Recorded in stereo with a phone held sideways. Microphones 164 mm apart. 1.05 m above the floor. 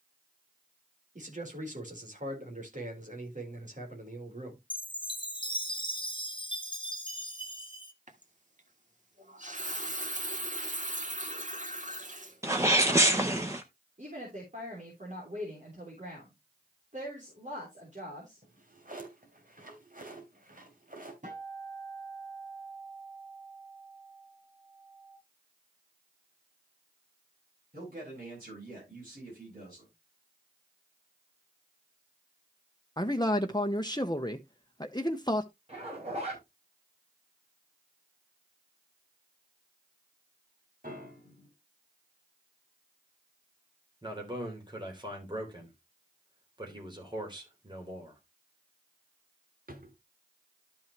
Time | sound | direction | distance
1.1 | a man speaking | 50° right (ahead or behind) | 4 m
4.7 | a chime | 30° left (ahead or behind) | 1.2 m
8.1 | a running tap | 50° right (ahead or behind) | 1.4 m
12.4 | a sneeze | 15° right (ahead or behind) | 0.7 m
14.0 | a woman speaking | 50° right (ahead or behind) | 3 m
18.4 | a drawer | 55° right (ahead or behind) | 3 m
21.2 | a guitar | 50° right (ahead or behind) | 6 m
27.7 | a man speaking | 55° right (ahead or behind) | 9 m
33.0 | a man speaking | 25° left (ahead or behind) | 0.7 m
35.7 | a zipper | 40° right (ahead or behind) | 5.5 m
40.8 | a piano | 55° right (ahead or behind) | 6 m
44.0 | a man speaking | 25° right (ahead or behind) | 4 m
49.7 | a drawer | 60° right (ahead or behind) | 1.5 m